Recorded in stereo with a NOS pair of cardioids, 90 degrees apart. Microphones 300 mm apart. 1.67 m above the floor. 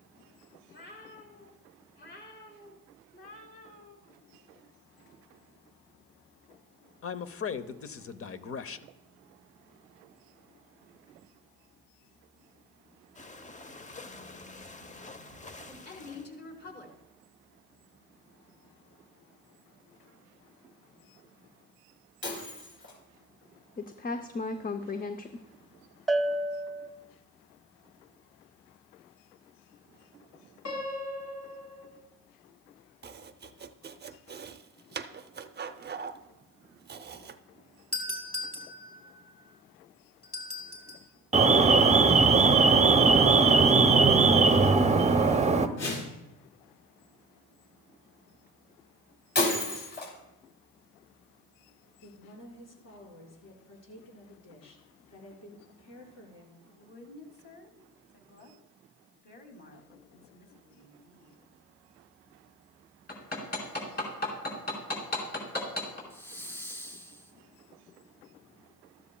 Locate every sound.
0.7 s a cat meowing: 35° left, 3.5 m; by 4.0 s 60° left, 1.5 m
7.0 s a man speaking: 45° left, 0.8 m
13.2 s breathing: 20° left, 0.9 m
15.7 s a woman speaking: 30° left, 4.5 m
22.2 s breaking glass: 40° left, 4.5 m
23.8 s a woman speaking: 25° left, 0.6 m
26.1 s a bell: straight ahead, 1.0 m
30.6 s a piano: 55° left, 2.5 m
33.0 s chopping: 30° right, 0.6 m
37.9 s a doorbell: 30° left, 2.5 m
41.3 s an alarm: 20° right, 0.8 m
45.8 s a whoosh: 50° left, 4.5 m
49.4 s breaking glass: 30° left, 5.5 m
52.0 s a woman speaking: 55° left, 5.5 m
56.6 s a woman speaking: 30° left, 2.5 m
63.1 s hammering: 30° left, 5 m
66.1 s a hiss: 10° left, 2 m